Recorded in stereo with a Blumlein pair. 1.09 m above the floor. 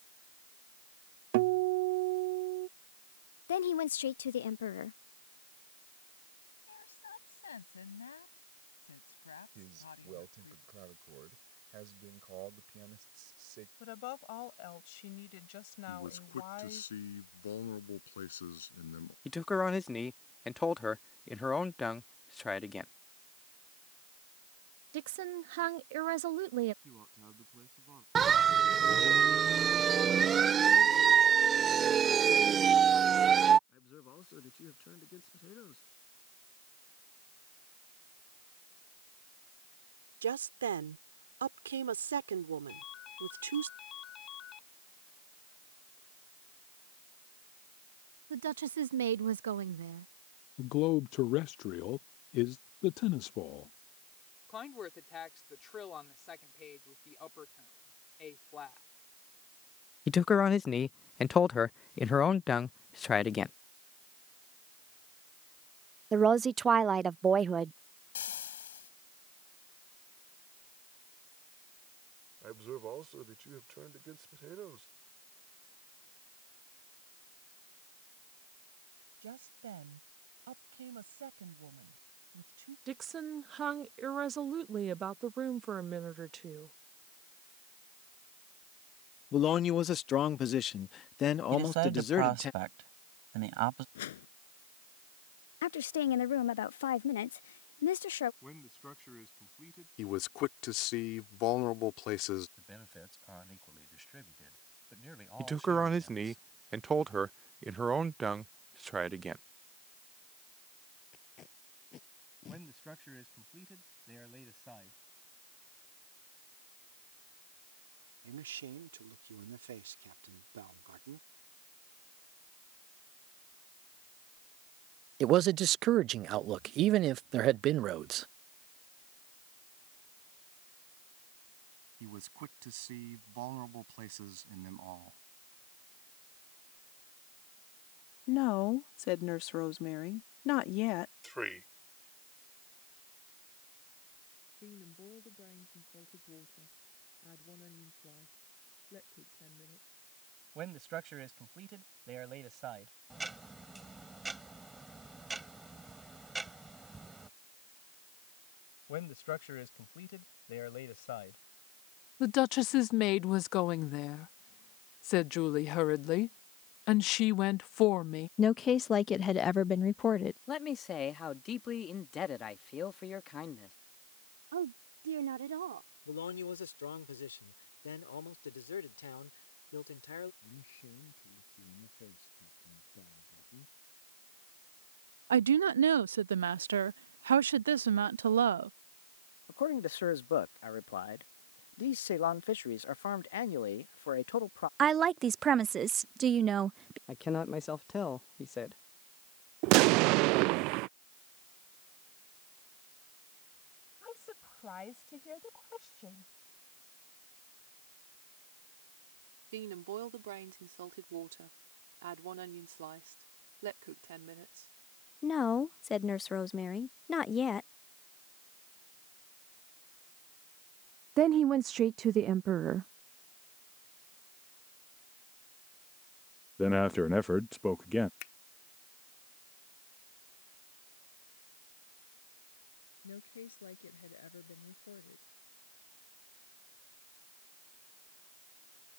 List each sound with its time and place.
1.3 s a guitar: 50° right
3.5 s a woman speaking: 60° left
6.7 s a woman speaking: 70° left
9.6 s a man speaking: 40° right
13.8 s a woman speaking: 50° left
15.9 s a man speaking: 65° left
19.2 s a man speaking: 15° left
24.9 s a woman speaking: 50° right
26.8 s a man speaking: 25° right
28.1 s a siren: 20° right
33.7 s a man speaking: 35° left
40.2 s a woman speaking: 70° right
42.7 s a ringtone: 30° left
48.3 s a woman speaking: 65° right
50.6 s a man speaking: 40° left
54.5 s a woman speaking: 25° left
60.1 s a man speaking: 20° left
66.1 s a woman speaking: 20° right
68.2 s frying: 65° left
72.4 s a man speaking: 30° right
79.2 s a woman speaking: 65° right
82.9 s a woman speaking: 25° right
89.3 s a man speaking: 30° left
91.5 s a man speaking: 45° right
94.0 s a whoosh: 60° left
95.6 s a woman speaking: 60° left
98.4 s a man speaking: 5° left
100.0 s a man speaking: 40° left
102.6 s a man speaking: straight ahead
105.4 s a man speaking: 15° right
111.1 s tape being pulled: 30° left
112.5 s a man speaking: straight ahead
118.2 s a man speaking: 65° right
125.2 s a man speaking: 35° right
132.0 s a man speaking: 50° right
138.3 s a woman speaking: 40° left
141.2 s a man speaking: 5° left
144.6 s a woman speaking: 30° left
150.6 s a man speaking: 35° right
153.1 s ticking: 10° right
158.9 s a man speaking: 55° left
162.2 s a woman speaking: 40° left
168.4 s a woman speaking: 25° left
170.5 s a man speaking: 25° left
174.5 s a woman speaking: 65° right
176.1 s a man speaking: 65° left
180.4 s a man speaking: 55° left
185.3 s a woman speaking: 65° right
189.5 s a man speaking: 60° left
194.8 s a woman speaking: 25° right
197.1 s a man speaking: 20° left
199.6 s an explosion: 45° right
204.0 s a woman speaking: 20° left
209.5 s a woman speaking: 60° right
215.2 s a woman speaking: 20° left
221.2 s a woman speaking: 30° right
226.6 s a man speaking: 5° left
228.2 s a finger snap: 45° left
233.0 s a woman speaking: 65° left